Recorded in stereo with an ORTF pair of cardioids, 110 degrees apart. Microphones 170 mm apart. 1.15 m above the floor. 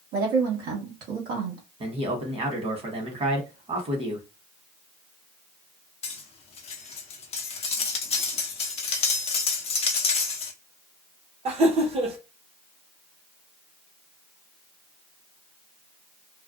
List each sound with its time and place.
0.1 s a woman speaking: 65° right, 1.2 m
1.8 s a man speaking: 35° right, 1.2 m
6.0 s cutlery clinking: 40° left, 0.6 m
11.4 s laughter: 35° right, 0.9 m